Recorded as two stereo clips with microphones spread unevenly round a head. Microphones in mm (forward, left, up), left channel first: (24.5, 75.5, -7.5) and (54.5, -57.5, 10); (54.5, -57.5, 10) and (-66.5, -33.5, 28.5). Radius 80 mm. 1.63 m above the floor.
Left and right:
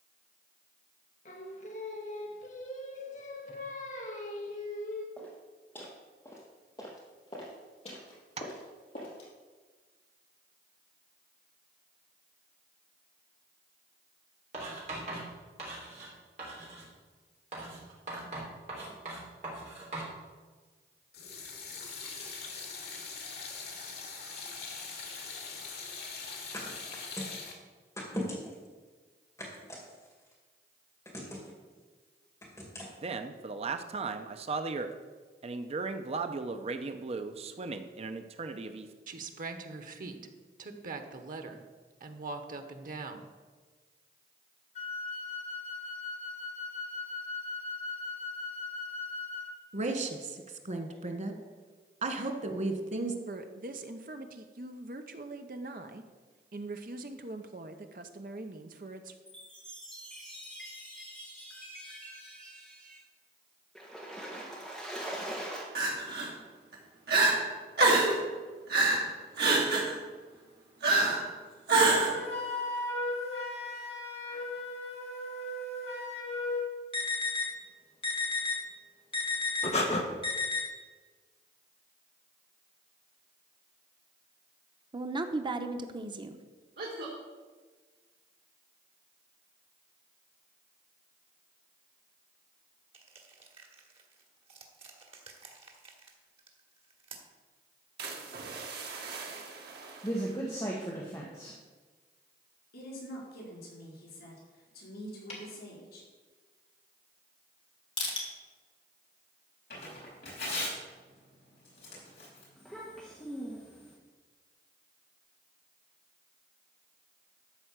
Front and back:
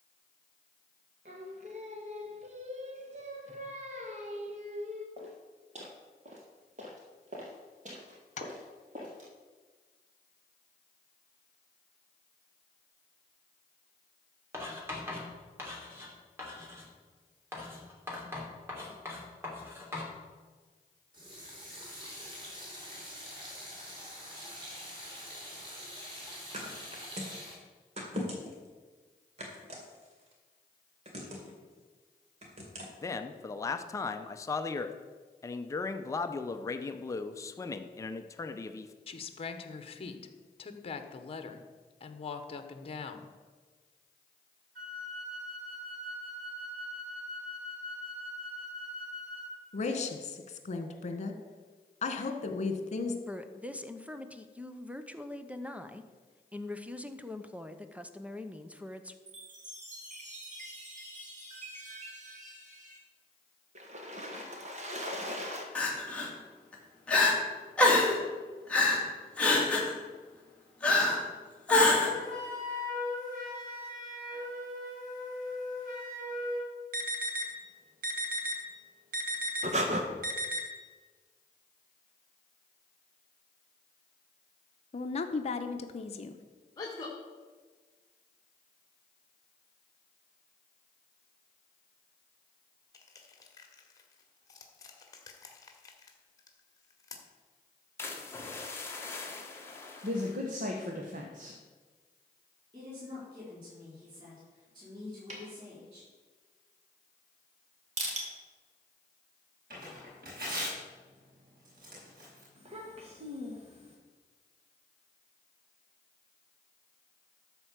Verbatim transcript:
Then, for the last time, I saw the Earth, an enduring globule of radiant blue, swimming in an eternity of ether. She sprang to her feet, took back the letter, and walked up and down. Gracious, exclaimed Brenda. I hope that we have things... For this infirmity you virtually deny in refusing to employ the customary means for its... It will not be bad even to please you. Let's go. It is a good site for defense. It is not given to me, he said, to me to this age.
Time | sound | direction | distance
1.2 | singing | 145° left | 1.2 m
5.2 | footsteps | 170° right | 3.5 m
8.4 | tapping | 35° right | 1.1 m
14.5 | writing | 125° right | 3 m
21.1 | a running tap | 110° left | 2 m
26.5 | a thud | straight behind | 2 m
33.0 | a man speaking | 80° right | 0.6 m
39.1 | a woman speaking | 55° right | 1.2 m
44.8 | a flute | 85° left | 1.8 m
49.7 | a woman speaking | 45° right | 1.6 m
53.3 | a woman speaking | 115° right | 0.8 m
59.3 | a chime | 170° right | 2.5 m
63.8 | a splash | 165° right | 1.7 m
65.8 | crying | 95° right | 2.5 m
72.1 | a flute | 125° left | 2.5 m
76.9 | an alarm | 165° left | 1.6 m
79.6 | breathing | 155° left | 1.0 m
84.9 | a woman speaking | 40° right | 0.8 m
86.8 | a woman speaking | 70° right | 2.0 m
92.9 | crushing | 75° right | 1.7 m
98.0 | a splash | 80° right | 1.9 m
100.0 | a man speaking | 175° left | 1.2 m
102.7 | a woman speaking | 105° left | 4.5 m
105.3 | a snare drum | 155° left | 2 m
108.0 | crushing | 160° left | 2.5 m
109.7 | tearing paper | 140° left | 5 m
112.5 | a child speaking | 160° right | 1.4 m